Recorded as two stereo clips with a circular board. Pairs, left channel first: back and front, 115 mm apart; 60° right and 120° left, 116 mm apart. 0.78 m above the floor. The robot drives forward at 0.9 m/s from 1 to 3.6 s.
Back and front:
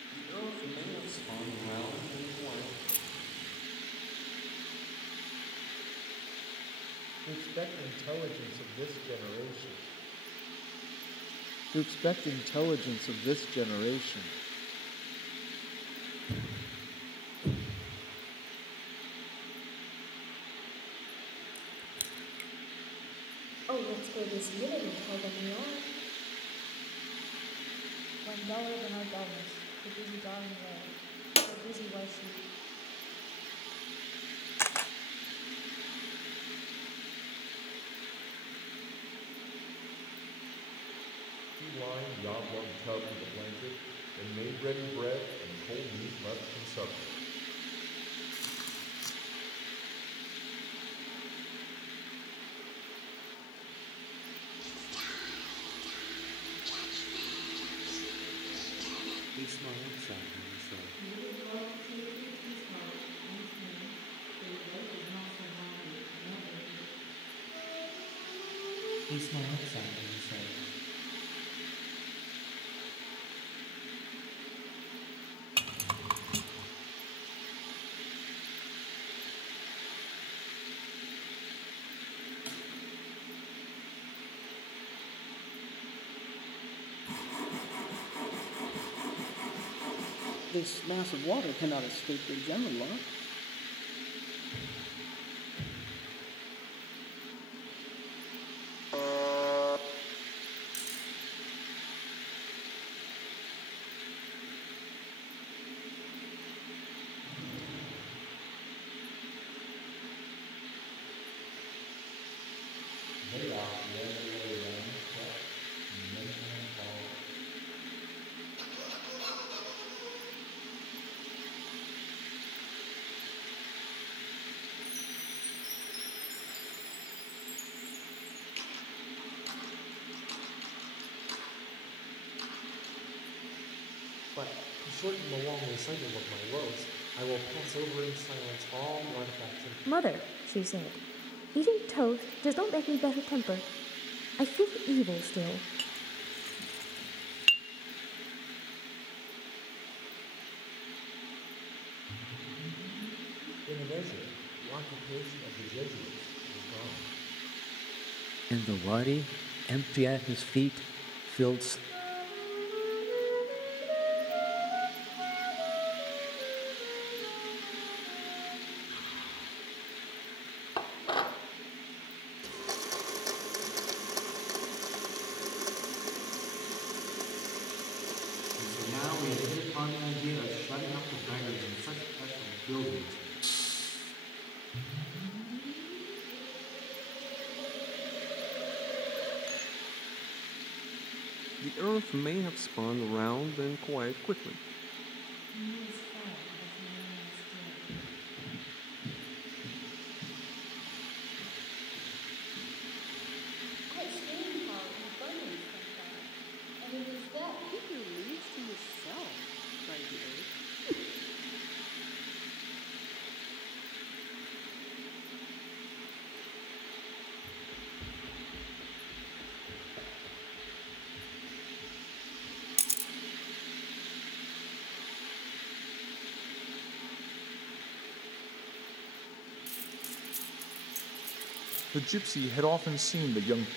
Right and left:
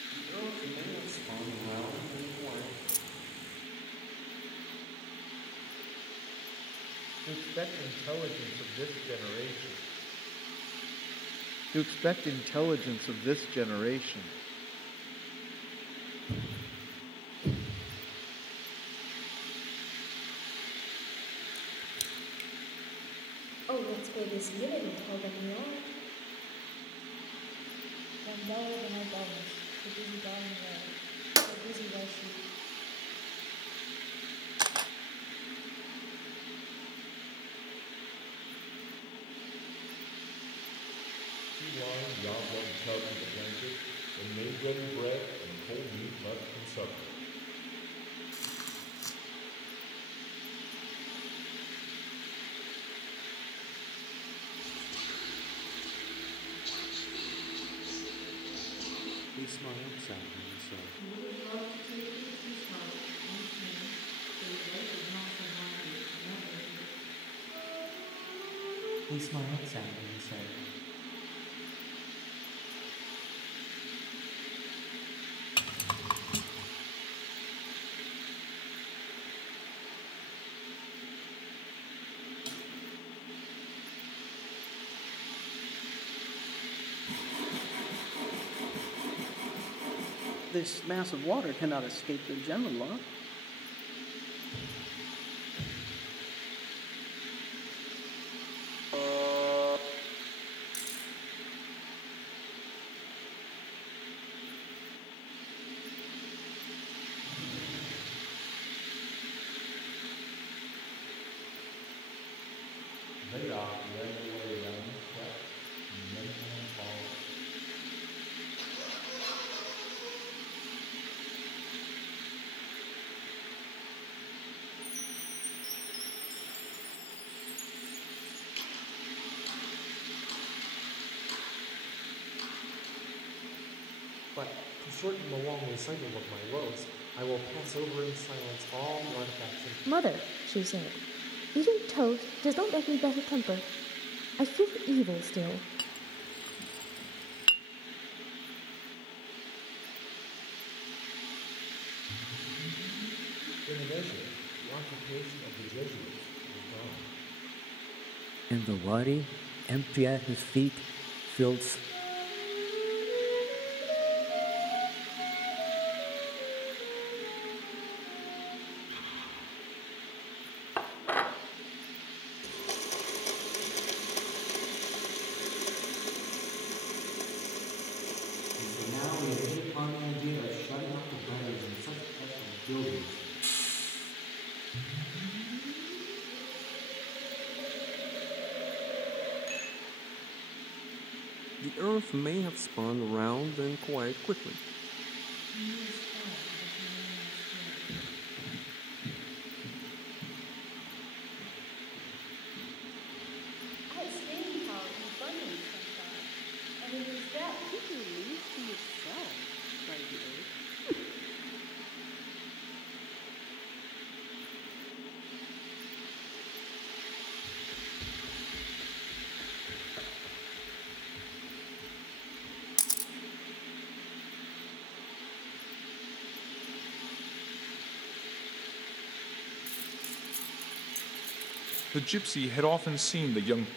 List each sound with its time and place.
0.1 s a man speaking: 140° left, 5 m; by 2.8 s 150° left, 6 m
2.9 s a dropped coin: 100° right, 0.8 m; by 3.2 s 120° right, 0.9 m
7.3 s a man speaking: 40° left, 3 m
11.7 s a man speaking: 165° right, 0.6 m
16.3 s a thud: 70° left, 1.8 m
21.6 s a crack: 75° right, 2 m
23.7 s a woman speaking: 40° right, 4 m
28.2 s a woman speaking: 120° left, 3.5 m
31.4 s a clap: 175° left, 1.3 m
34.6 s a camera shutter: 125° left, 0.6 m
41.6 s a man speaking: 55° right, 3.5 m
48.3 s tearing paper: 120° right, 3 m
54.6 s whispering: 85° right, 2.0 m
59.4 s a man speaking: 15° right, 1.6 m
61.0 s a woman speaking: 15° right, 10 m
67.5 s a flute: 160° left, 3 m
69.1 s a man speaking: straight behind, 6.5 m
75.6 s a rattle: 25° right, 0.8 m
82.5 s a snare drum: 75° left, 5 m
87.1 s sawing: 115° left, 4 m
90.5 s a man speaking: 160° right, 1.3 m
94.5 s a thud: 45° left, 2 m
98.9 s a buzzer: 125° left, 1.3 m
100.7 s a camera shutter: 5° right, 9 m
107.2 s a drawer: 50° left, 9 m
113.2 s a man speaking: 20° left, 5.5 m
118.6 s a squeak: 30° right, 8.5 m
124.8 s a chime: 120° left, 4 m
128.6 s typing on a keyboard: 30° right, 9.5 m
134.4 s a man speaking: 55° left, 3 m
139.9 s a woman speaking: 135° left, 0.9 m
145.8 s a clink: 15° right, 0.6 m
152.1 s a whoosh: 100° left, 6 m
153.7 s a man speaking: 60° right, 3.5 m
158.5 s a man speaking: 110° left, 0.6 m
161.9 s a flute: 60° right, 3.5 m
168.9 s a bird: 140° left, 7.5 m
170.8 s dishes clattering: 135° right, 1.4 m
172.4 s a blender: 60° right, 1.3 m
178.6 s a man speaking: 85° right, 8 m
183.4 s a hiss: 130° right, 2.5 m
184.7 s a whoosh: 105° left, 4 m
189.5 s a rattle: 130° left, 4.5 m
191.6 s a man speaking: 120° left, 0.5 m
195.5 s a woman speaking: 110° left, 5 m
197.9 s footsteps: 160° right, 1.8 m; by 203.8 s 50° right, 8 m
203.9 s a woman speaking: 45° left, 4.5 m
207.7 s a woman speaking: 115° right, 1.7 m
210.9 s a cat meowing: 20° left, 1.9 m
217.4 s running footsteps: 25° right, 4 m; by 222.7 s 50° left, 3 m
222.8 s a camera shutter: 10° right, 1.1 m
229.7 s keys jangling: 90° left, 3 m
231.9 s a man speaking: 35° left, 0.7 m